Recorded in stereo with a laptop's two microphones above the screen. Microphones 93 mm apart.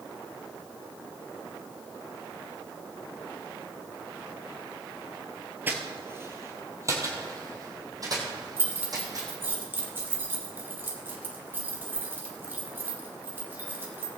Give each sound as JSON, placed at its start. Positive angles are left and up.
{"t": 5.7, "sound": "footsteps", "side_deg": -20, "distance_m": 1.2}
{"t": 8.6, "sound": "keys jangling", "side_deg": -25, "distance_m": 1.2}